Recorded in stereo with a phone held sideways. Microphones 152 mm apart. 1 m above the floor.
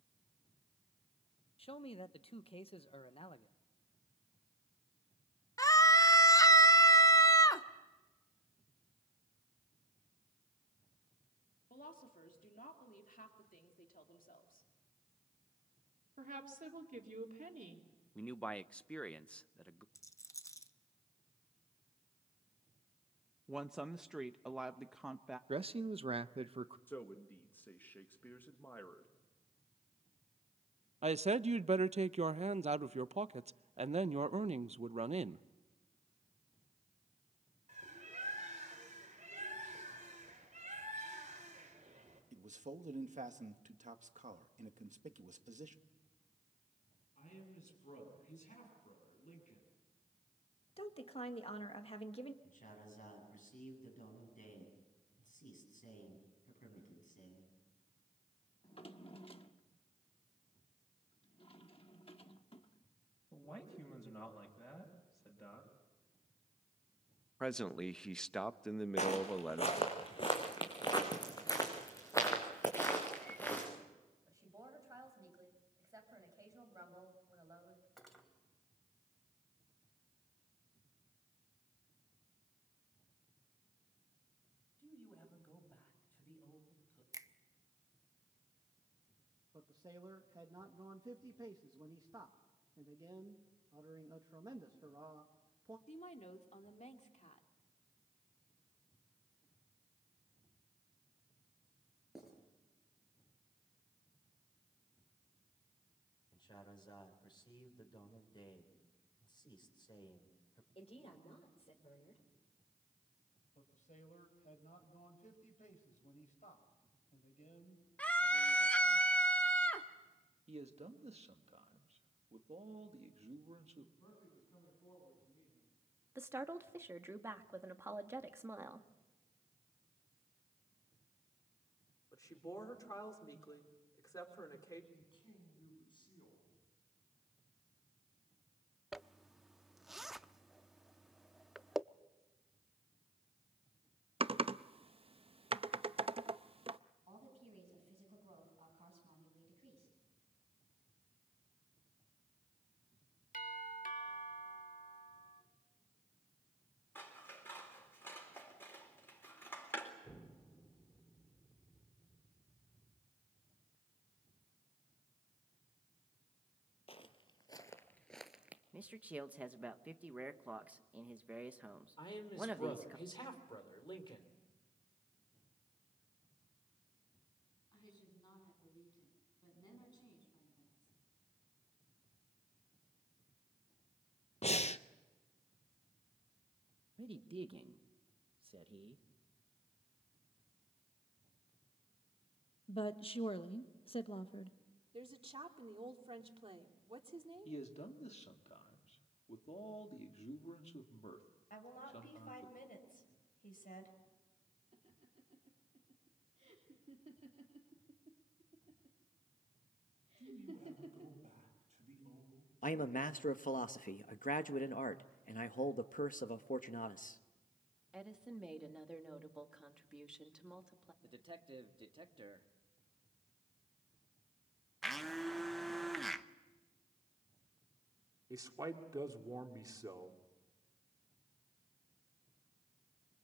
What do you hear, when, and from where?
1.6 s a man speaking: 45° left (ahead or behind), 0.8 m
5.6 s a scream: 25° left (ahead or behind), 0.8 m
11.7 s a woman speaking: 80° left, 2.5 m
16.2 s a woman speaking: 70° right (ahead or behind), 3 m
18.1 s a man speaking: 10° left (ahead or behind), 0.5 m
19.9 s a rattle: 20° left (ahead or behind), 0.8 m
23.5 s a woman speaking: 5° right (ahead or behind), 0.6 m
25.5 s a man speaking: 45° right (ahead or behind), 0.6 m
26.9 s a man speaking: 15° left (ahead or behind), 1.3 m
31.0 s a woman speaking: 50° right (ahead or behind), 0.5 m
37.7 s a bird: 55° right (ahead or behind), 4 m
42.3 s a man speaking: 60° right (ahead or behind), 1.4 m
47.2 s a man speaking: 60° left (ahead or behind), 8 m
50.8 s a woman speaking: 45° left (ahead or behind), 1.6 m
52.4 s a man speaking: 65° left (ahead or behind), 10 m
58.6 s a drawer: 40° left (ahead or behind), 1.1 m
63.3 s a man speaking: 20° left (ahead or behind), 5 m
67.4 s a man speaking: 5° left (ahead or behind), 0.7 m
69.0 s footsteps: 55° left (ahead or behind), 3.5 m; by 73.7 s 10° left (ahead or behind), 6 m
74.3 s a woman speaking: 25° right (ahead or behind), 5 m
78.0 s cutlery clinking: centre (ahead or behind), 3 m
84.8 s a man speaking: 15° left (ahead or behind), 5.5 m
87.1 s a finger snap: 25° right (ahead or behind), 0.8 m
89.5 s a man speaking: 25° right (ahead or behind), 1.5 m
95.9 s a woman speaking: 55° left (ahead or behind), 2 m
102.2 s writing: centre (ahead or behind), 8 m
106.3 s a man speaking: 35° left (ahead or behind), 4 m
110.8 s a woman speaking: 45° left (ahead or behind), 4.5 m
113.5 s a man speaking: 65° left (ahead or behind), 4.5 m
118.0 s a scream: 10° left (ahead or behind), 0.8 m
120.5 s a man speaking: 50° right (ahead or behind), 1.9 m
124.0 s a man speaking: 30° left (ahead or behind), 7 m
126.2 s a woman speaking: 20° right (ahead or behind), 1.4 m
132.1 s a woman speaking: 25° left (ahead or behind), 3.5 m
134.9 s a woman speaking: 35° left (ahead or behind), 9 m
138.9 s a zipper: centre (ahead or behind), 0.5 m
144.2 s typing on a keyboard: 40° right (ahead or behind), 0.6 m
147.1 s a woman speaking: 45° right (ahead or behind), 10 m
153.3 s a doorbell: 70° left (ahead or behind), 2 m
156.9 s scissors: 15° left (ahead or behind), 4 m
160.0 s an explosion: 10° left (ahead or behind), 3 m
166.9 s footsteps: 45° left (ahead or behind), 1.3 m; by 168.6 s 15° right (ahead or behind), 1.0 m
168.7 s a man speaking: 10° right (ahead or behind), 1.1 m
172.0 s a man speaking: 35° left (ahead or behind), 3 m
177.7 s a woman speaking: 30° left (ahead or behind), 9 m
184.4 s breathing: 50° left (ahead or behind), 0.7 m
187.0 s a man speaking: 40° right (ahead or behind), 1.3 m
192.7 s a woman speaking: 40° left (ahead or behind), 1.2 m
194.9 s a woman speaking: 40° right (ahead or behind), 2 m
197.4 s a man speaking: 50° left (ahead or behind), 1.8 m
201.5 s a woman speaking: 80° left, 4.5 m
204.7 s laughter: 50° right (ahead or behind), 2.5 m
210.2 s a man speaking: 55° right (ahead or behind), 7.5 m
212.6 s a man speaking: 70° left (ahead or behind), 1.0 m
217.9 s a woman speaking: 5° right (ahead or behind), 2 m
221.0 s a man speaking: 35° right (ahead or behind), 1.5 m
224.8 s a blender: centre (ahead or behind), 1.0 m
228.3 s a man speaking: 25° right (ahead or behind), 2 m